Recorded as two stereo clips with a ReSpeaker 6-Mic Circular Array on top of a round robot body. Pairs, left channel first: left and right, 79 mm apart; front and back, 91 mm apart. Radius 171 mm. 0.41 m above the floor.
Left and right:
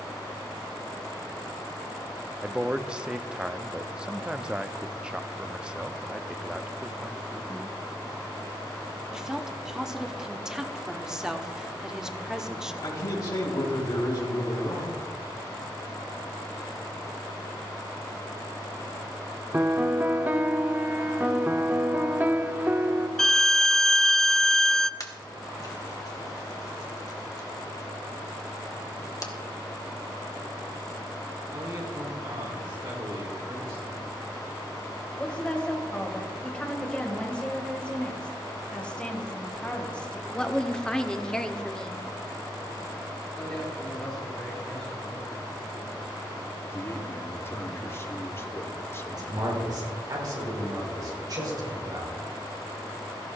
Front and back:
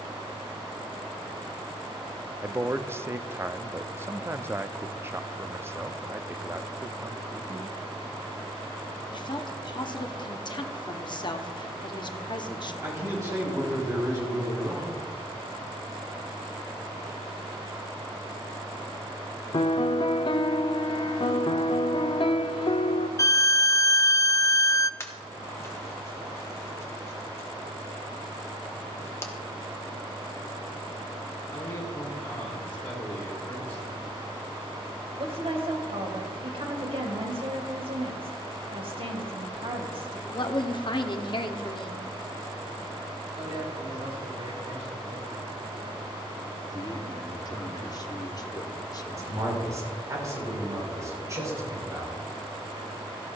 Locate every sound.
2.4 s a man speaking: 155° right, 0.8 m
9.1 s a woman speaking: 10° right, 1.6 m
12.8 s a man speaking: 125° left, 3.5 m
19.5 s a piano: 25° right, 0.7 m
23.2 s a violin: 5° left, 0.6 m
25.0 s a pop: 55° left, 2 m
31.5 s a man speaking: 65° right, 3 m
35.2 s a woman speaking: 165° left, 2.5 m
40.3 s a woman speaking: 10° left, 1.5 m
43.3 s a man speaking: 170° left, 6.5 m
46.6 s a man speaking: 35° left, 1.8 m
49.1 s a man speaking: 125° right, 6.5 m